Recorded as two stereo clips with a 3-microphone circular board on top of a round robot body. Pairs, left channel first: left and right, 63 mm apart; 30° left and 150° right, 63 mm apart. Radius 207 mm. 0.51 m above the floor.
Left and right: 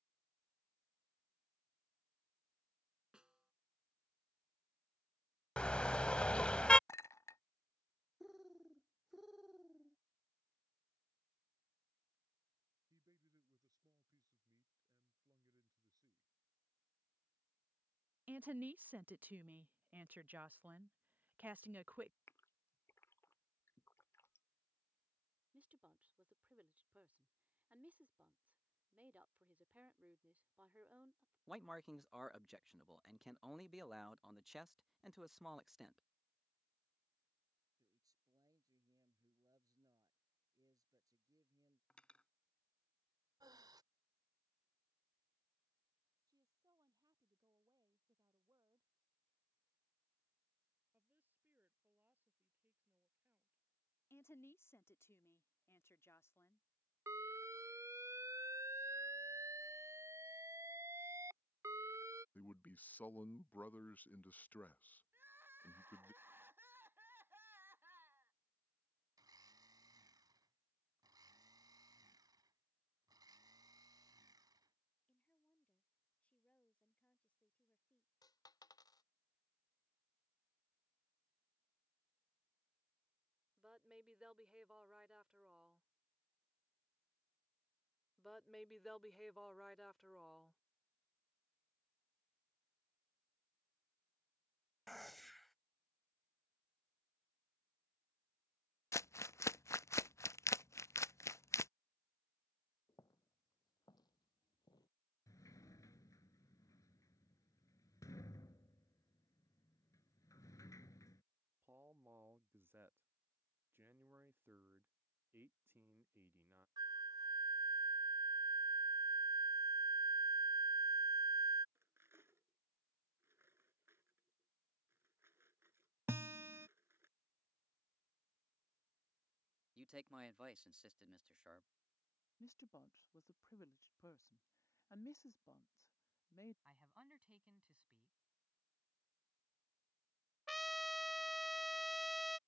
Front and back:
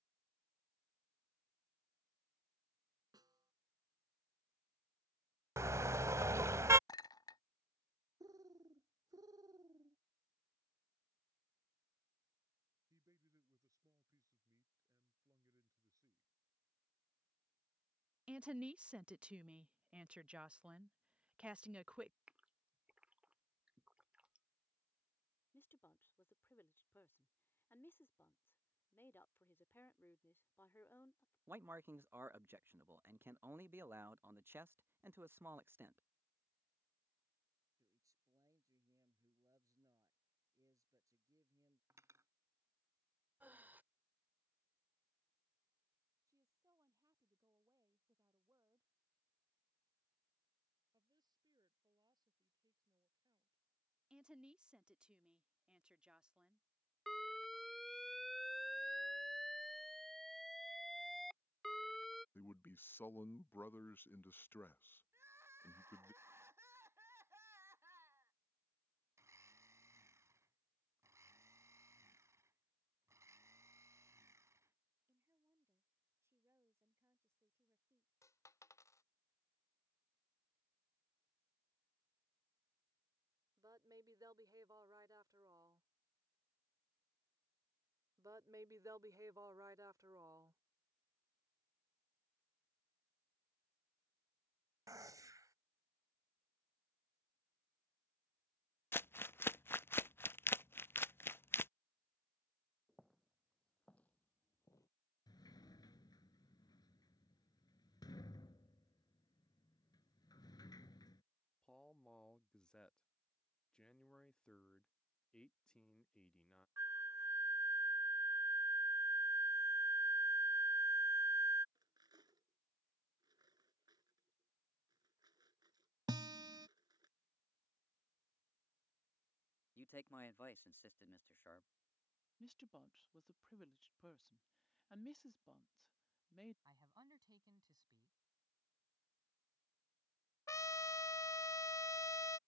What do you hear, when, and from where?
3.1 s a snare drum: 170° right
5.6 s a car horn: 165° left
6.9 s a clink: 45° left
8.2 s a bird: 175° right
12.9 s a man speaking: 115° right
18.3 s a woman speaking: 100° right
22.3 s a gasp: 135° left
25.5 s a woman speaking: 25° right
31.5 s a man speaking: 175° right
37.8 s a man speaking: 115° right
41.9 s cutlery clinking: 160° left
43.4 s breathing: 90° right
46.3 s a woman speaking: 115° right
50.9 s a woman speaking: 155° right
54.1 s a woman speaking: 135° left
57.1 s an alarm: 60° right
62.4 s a man speaking: 50° left
65.1 s crying: 130° right
69.2 s a blender: 105° right
75.1 s a woman speaking: 160° left
78.2 s a dropped coin: 70° left
83.6 s a woman speaking: 170° right
88.2 s a woman speaking: 175° left
94.9 s a gunshot: 175° left
98.9 s crumpling: 70° left
102.9 s footsteps: 120° left; by 104.9 s 65° left
105.3 s a sliding door: 50° left
111.6 s a man speaking: 45° right
116.8 s a flute: 95° right
121.8 s cutlery clinking: 145° right
126.1 s a guitar: 145° right
129.8 s a man speaking: 20° right
132.4 s a woman speaking: 115° left
136.7 s a man speaking: 165° right
140.5 s a trumpet: straight ahead